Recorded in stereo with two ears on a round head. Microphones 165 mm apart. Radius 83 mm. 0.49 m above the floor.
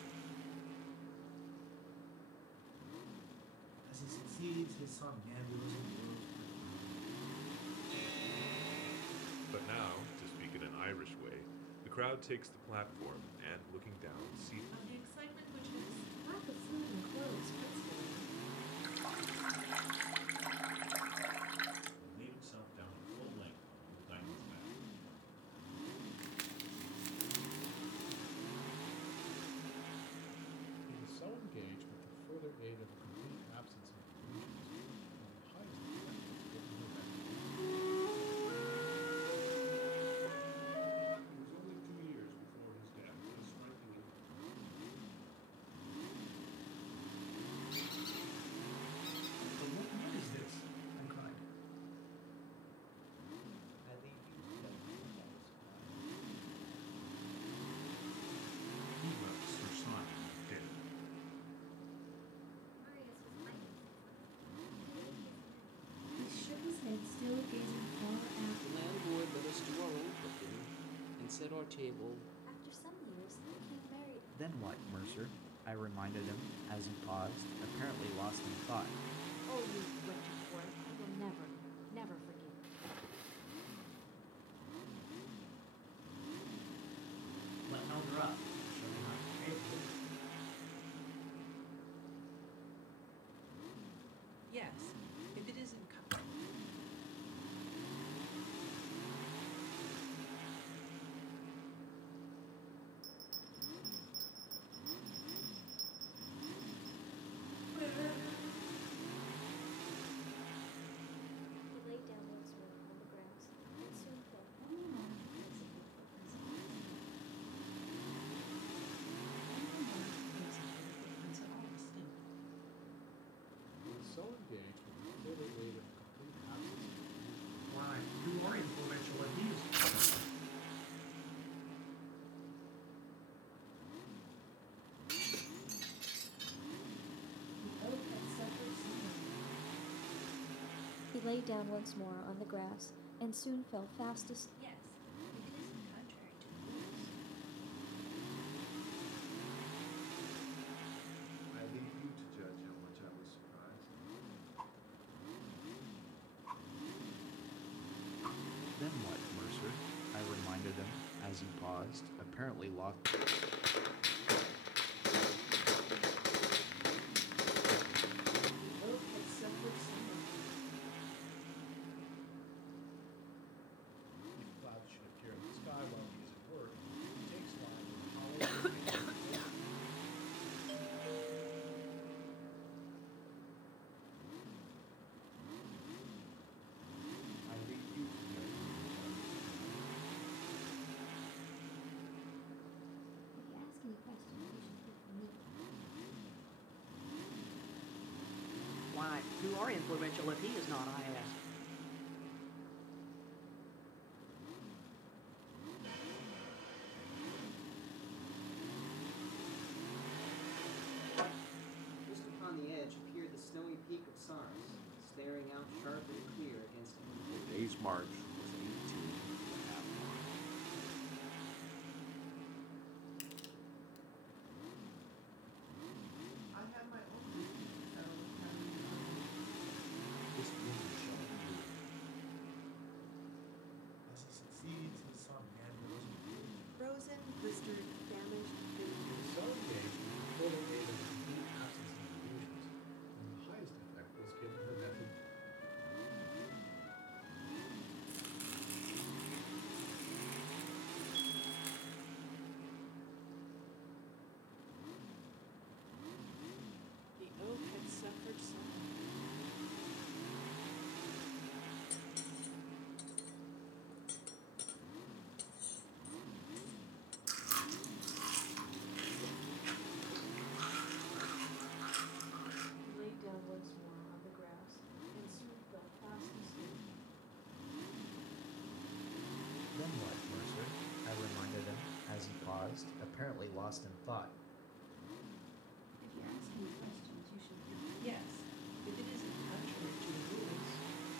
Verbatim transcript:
As he succeeds, his son gambles and grows. But now, to speak in an Irish way, the crowd takes the platform and, looking down, see of the excitement which is lack of food and clothes, principally. He laid himself down at full length on the diamond's back. He was so engaged with the further aid of a complete absence of conclusions that the highest effect was given him back. Still gazing far out. The landlord led us to our own cooking and set our table. After some years, the king married. Then what, Mercer? I reminded him as he paused, apparently lost in thought. Oh, you wretched boy, I will never, never forgive you. Let Elder up. Show me how to behave. Yes, if it isn't coming. So engaged with the further aid of complete absence of why, who are influential at these? The oak had suffered soon. He lay down once more on the grass and soon fell fast asleep. Yes, if it isn't contrary to the rules. I leave you to judge how much I was surprised. Then what, Mercer? I reminded him as he paused, apparently locked. If clouds should appear in the sky while he is at work, he takes line with a hollow. I leave you to judge. Any questions you should put for me. Why, who are influential if he is not, I ask? Just upon the edge appeared the snowy peak of Sars, staring out sharp and clear against him. The day's march was eighteen and a half miles. This woman shall endure. As he succeeds, his son handles and frozen, blistered, damaged, finished. So engaged with the full aid of the complete absence of illusions, and the highest effect was given her method. The oak had suffered something. Once more on the grass, and soon fell fast asleep. Then what, Mercer? I reminded him as he paused, apparently lost in thought. If you ask any questions, you should do. Yes, if it isn't contrary to the rules.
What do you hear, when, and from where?
3.8 s a man speaking: 65° right (ahead or behind), 5.5 m
7.9 s a buzzer: 60° right (ahead or behind), 8 m
9.5 s a man speaking: 50° right (ahead or behind), 1.0 m
14.7 s a woman speaking: 65° right (ahead or behind), 5 m
16.2 s a woman speaking: 55° right (ahead or behind), 6 m
18.8 s a running tap: 10° right (ahead or behind), 1.2 m
22.0 s a man speaking: 35° right (ahead or behind), 6 m
26.2 s crumpling: 60° right (ahead or behind), 0.5 m
30.9 s a man speaking: 30° left (ahead or behind), 1.7 m
37.6 s a flute: 30° left (ahead or behind), 1.3 m
41.3 s a man speaking: 65° right (ahead or behind), 6.5 m
47.7 s a squeak: 25° left (ahead or behind), 2 m
49.4 s a man speaking: 65° left (ahead or behind), 3 m
53.8 s a man speaking: 35° left (ahead or behind), 2 m
59.0 s a man speaking: 65° right (ahead or behind), 4 m
62.8 s a woman speaking: 70° right (ahead or behind), 6.5 m
66.2 s a woman speaking: 45° right (ahead or behind), 4.5 m
68.6 s a woman speaking: 30° right (ahead or behind), 1.0 m
72.5 s a woman speaking: 20° left (ahead or behind), 1.9 m
74.3 s a man speaking: 10° right (ahead or behind), 0.7 m
79.5 s a woman speaking: 5° right (ahead or behind), 1.1 m
82.6 s a splash: 5° right (ahead or behind), 1.3 m
87.7 s a man speaking: 65° right (ahead or behind), 3.5 m
94.5 s a woman speaking: 60° right (ahead or behind), 1.7 m
96.1 s a clap: 55° right (ahead or behind), 4.5 m
103.0 s a bell: 80° right, 5.5 m
107.8 s singing: 10° right (ahead or behind), 4 m
111.7 s a woman speaking: 40° left (ahead or behind), 1.7 m
114.6 s a woman speaking: 55° right (ahead or behind), 3 m
119.5 s a woman speaking: 65° right (ahead or behind), 3.5 m
123.8 s a man speaking: 25° left (ahead or behind), 1.9 m
127.7 s a man speaking: 75° right (ahead or behind), 8 m
129.7 s tearing paper: 75° right (ahead or behind), 0.6 m
135.1 s breaking glass: 65° right (ahead or behind), 8 m
137.6 s a woman speaking: 40° right (ahead or behind), 3 m
141.1 s a woman speaking: 25° left (ahead or behind), 0.7 m
144.6 s a woman speaking: 55° right (ahead or behind), 3.5 m
151.5 s a man speaking: 70° right (ahead or behind), 4.5 m
154.6 s a whoosh: centre (ahead or behind), 1.4 m
158.7 s a man speaking: centre (ahead or behind), 0.8 m
163.1 s a gunshot: 60° left (ahead or behind), 0.7 m
168.6 s a woman speaking: 50° right (ahead or behind), 2 m
174.4 s a man speaking: 45° left (ahead or behind), 1.8 m
178.4 s a cough: 5° left (ahead or behind), 0.8 m
180.7 s a doorbell: 25° right (ahead or behind), 2.0 m
187.5 s a man speaking: 10° right (ahead or behind), 3.5 m
193.3 s a woman speaking: 25° left (ahead or behind), 4 m
198.9 s a man speaking: 5° left (ahead or behind), 1.1 m
205.8 s a drawer: 85° right, 7.5 m
212.1 s a man speaking: 15° left (ahead or behind), 5 m
217.3 s a man speaking: 15° right (ahead or behind), 1.0 m
223.2 s crushing: 70° left (ahead or behind), 1.9 m
226.5 s a woman speaking: 75° right (ahead or behind), 3 m
230.4 s a man speaking: 50° left (ahead or behind), 3 m
234.1 s a man speaking: 70° right (ahead or behind), 2.5 m
236.8 s a woman speaking: 55° right (ahead or behind), 1.4 m
239.1 s a man speaking: 70° right (ahead or behind), 8 m
244.1 s a flute: 70° left (ahead or behind), 0.9 m
248.1 s chopping: 10° right (ahead or behind), 1.2 m
251.1 s a chime: 85° right, 1.7 m
257.2 s a woman speaking: 40° right (ahead or behind), 1.1 m
261.9 s cutlery clinking: 55° left (ahead or behind), 0.9 m
267.3 s chewing: 60° right (ahead or behind), 3 m
272.8 s a woman speaking: 5° right (ahead or behind), 5.5 m
279.7 s a man speaking: 20° left (ahead or behind), 1.7 m
286.0 s a woman speaking: 70° right (ahead or behind), 8 m
288.0 s a woman speaking: 35° right (ahead or behind), 5.5 m